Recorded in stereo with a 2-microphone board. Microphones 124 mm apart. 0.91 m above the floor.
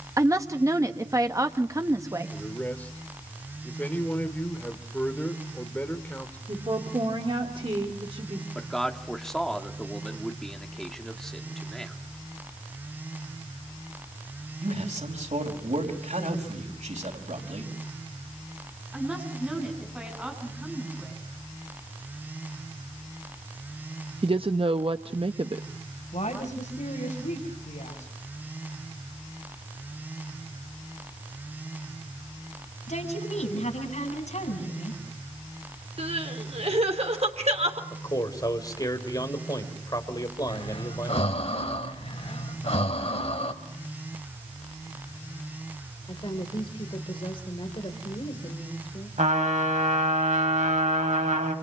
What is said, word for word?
I must have known it if I had often come this way. The rest, if any one of you have further or better counsel. Before pouring out tea, it should be. But God foresaw that the woman would be an occasion of sin to man. You have some sort of work cut out for you, she said abruptly. I must have known it if I had often come this way. He doesn't know what to make of it. Why this mysterious week, we asked. Don't you mean having a permanent home with me? Of course, I was scared beyond the point of properly applying any of my knowledge. I found that these people possess the method of communicating with me.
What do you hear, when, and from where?
0.2 s a woman speaking: 25° right (ahead or behind), 1.4 m
2.3 s a man speaking: 15° left (ahead or behind), 2.5 m
6.5 s a woman speaking: 45° right (ahead or behind), 3 m
8.6 s a man speaking: 5° left (ahead or behind), 2.5 m
14.6 s a man speaking: 80° right, 5.5 m
18.9 s a woman speaking: 10° right (ahead or behind), 8 m
24.2 s a woman speaking: 50° right (ahead or behind), 0.8 m
26.1 s a woman speaking: 75° left (ahead or behind), 5 m
32.9 s a woman speaking: 70° left (ahead or behind), 8 m
36.0 s crying: 60° right (ahead or behind), 3 m
37.9 s a man speaking: 30° left (ahead or behind), 3 m
40.5 s breathing: 55° left (ahead or behind), 1.8 m
46.1 s a woman speaking: 45° left (ahead or behind), 3 m
49.2 s a trumpet: 85° right, 3.5 m